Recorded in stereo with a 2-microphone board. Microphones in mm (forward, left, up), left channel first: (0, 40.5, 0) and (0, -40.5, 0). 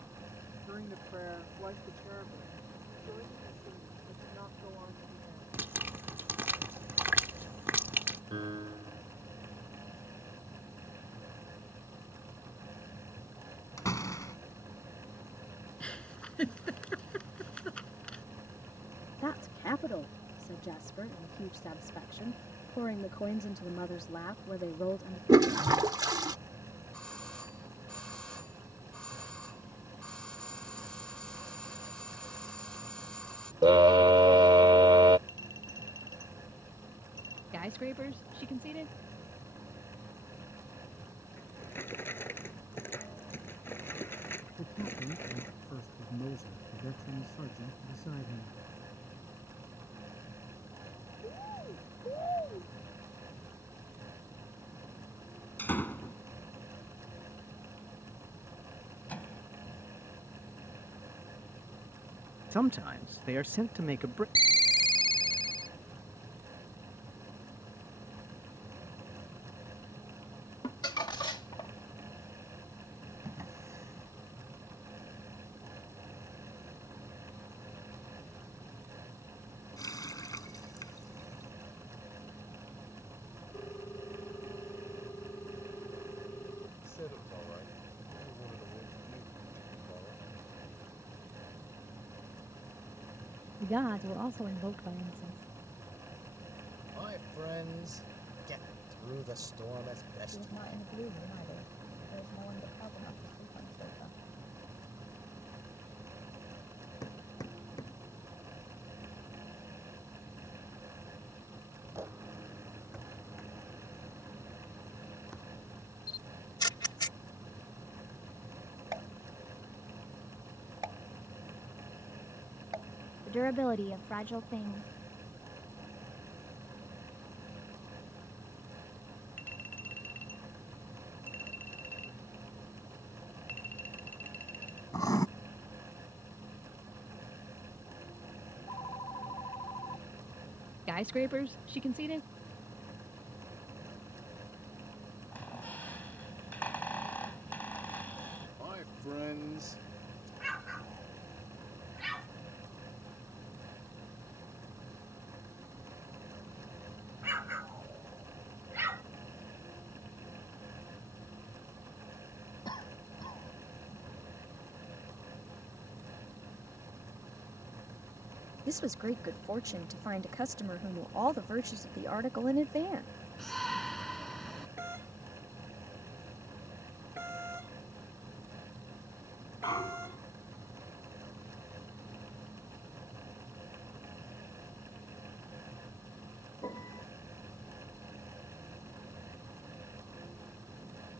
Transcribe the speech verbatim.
During the prayer, was the cherubim. During the message, it did not go on to the end. That's capital, said Jasper in huge satisfaction, pouring the coins into the mother's lap where they rolled under the skyscrapers, she conceded. The captain went first with Moser, the veteran sergeant, beside him. Sometimes they are sent to make a break. The gods were also invoked by innocents. My friends, get through the storm as best you can. He was not in the blue room either. There was no one but Kalpanoff asleep on the sofa. Durability of fragile things. Skyscrapers, she conceded. My friends. This was great good fortune to find a customer who knew all the virtues of the article in advance.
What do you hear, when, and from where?
0.7 s a woman speaking: 45° right (ahead or behind)
5.5 s dripping: 30° right (ahead or behind)
8.3 s a piano: 85° right
13.8 s a door slam: 45° left (ahead or behind)
15.8 s a giggle: 15° left (ahead or behind)
19.2 s a woman speaking: 50° left (ahead or behind)
25.3 s a toilet flushing: 50° right (ahead or behind)
26.9 s a doorbell: 10° left (ahead or behind)
33.6 s a scream: 70° right (ahead or behind)
35.3 s a clink: 65° left (ahead or behind)
37.5 s a man speaking: 20° right (ahead or behind)
41.4 s a drawer: 30° left (ahead or behind)
44.6 s a man speaking: 40° left (ahead or behind)
51.2 s a bird: 60° left (ahead or behind)
55.6 s a door slam: 25° left (ahead or behind)
59.1 s a microwave: 20° left (ahead or behind)
62.5 s a man speaking: 25° right (ahead or behind)
64.3 s a ringtone: 75° left (ahead or behind)
70.6 s crumpling: 65° left (ahead or behind)
73.2 s a drawer: 40° right (ahead or behind)
79.8 s a running tap: 50° left (ahead or behind)
83.5 s a ringtone: 35° left (ahead or behind)
86.8 s a man speaking: 35° left (ahead or behind)
93.6 s a woman speaking: 25° right (ahead or behind)
96.9 s a man speaking: 50° right (ahead or behind)
100.3 s a woman speaking: 65° left (ahead or behind)
107.0 s hammering: 50° left (ahead or behind)
112.0 s footsteps: 35° right (ahead or behind); by 115.7 s 10° left (ahead or behind)
116.1 s a camera shutter: 60° left (ahead or behind)
118.9 s a pop: 55° right (ahead or behind)
123.3 s a woman speaking: 20° left (ahead or behind)
129.4 s a clink: 25° left (ahead or behind)
134.9 s writing: 50° left (ahead or behind)
138.5 s a phone ringing: 90° left
140.9 s a man speaking: 20° right (ahead or behind)
145.3 s a squeak: 25° left (ahead or behind)
148.6 s a man speaking: 45° right (ahead or behind)
150.4 s an explosion: centre (ahead or behind)
157.2 s an explosion: 35° right (ahead or behind)
162.7 s a cough: 70° left (ahead or behind)
168.7 s a woman speaking: 45° right (ahead or behind)
173.4 s a shout: 5° left (ahead or behind)
174.8 s a doorbell: 30° right (ahead or behind)
179.6 s a clunk: 60° left (ahead or behind)
186.6 s a piano: 50° left (ahead or behind)